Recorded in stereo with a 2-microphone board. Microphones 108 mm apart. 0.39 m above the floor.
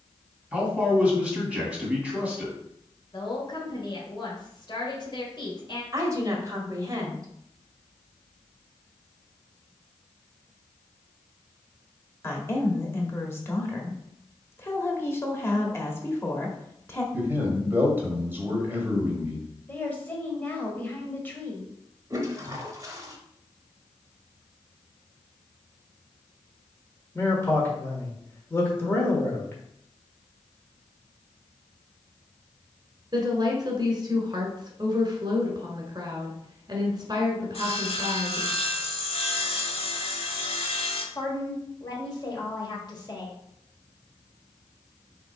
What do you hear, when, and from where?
0.5 s a man speaking: 10° right (ahead or behind), 3 m
3.1 s a woman speaking: 45° left (ahead or behind), 1.7 m
5.9 s a woman speaking: 30° right (ahead or behind), 1.7 m
12.2 s a woman speaking: 25° left (ahead or behind), 1.5 m
17.1 s a man speaking: 20° right (ahead or behind), 1.8 m
19.7 s a woman speaking: 15° left (ahead or behind), 1.7 m
22.1 s a toilet flushing: 35° right (ahead or behind), 1.2 m
27.1 s a man speaking: 20° left (ahead or behind), 1.4 m
33.1 s a woman speaking: 40° right (ahead or behind), 1.7 m
37.5 s sawing: 65° left (ahead or behind), 0.9 m
41.1 s a woman speaking: 40° left (ahead or behind), 1.9 m